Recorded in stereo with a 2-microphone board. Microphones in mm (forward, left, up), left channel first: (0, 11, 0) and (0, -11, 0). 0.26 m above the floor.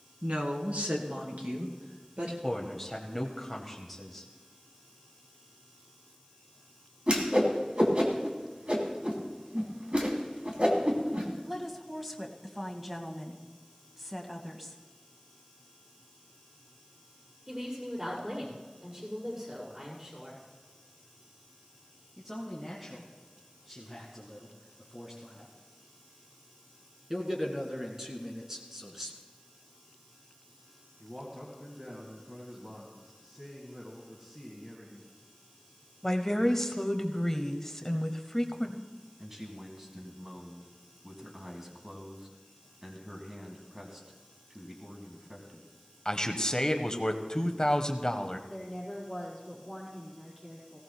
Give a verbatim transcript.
No, said Montague, but foreigners have no consciences. Let us horsewhip the fine gentleman, said others. He leaves me without blame, and she will live so, I am sure. It's only natural. She laughed a little, a forced laugh. You'll get another in two minutes, so to speak. He walked up and down in front of his lodgings, saying little but seeing everything. By very slow degrees and with frequent... And she winced and moaned, with her eyes closed and her hand pressed to the organ affected. I should say it was worth two thousand dollars. There never was but one in I cared for.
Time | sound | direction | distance
0.2 | a woman speaking | 65° right (ahead or behind) | 2 m
2.4 | a woman speaking | centre (ahead or behind) | 1.3 m
7.1 | a whoosh | 55° right (ahead or behind) | 2.5 m
11.4 | a woman speaking | 5° right (ahead or behind) | 1.8 m
17.5 | a woman speaking | 25° right (ahead or behind) | 6.5 m
22.2 | a man speaking | 10° right (ahead or behind) | 2 m
27.1 | a man speaking | 20° right (ahead or behind) | 2.5 m
31.0 | a man speaking | 20° right (ahead or behind) | 2 m
36.0 | a woman speaking | 15° left (ahead or behind) | 1.0 m
39.2 | a man speaking | 20° right (ahead or behind) | 2.5 m
46.0 | a man speaking | 30° left (ahead or behind) | 1.0 m
48.5 | a woman speaking | 15° right (ahead or behind) | 5 m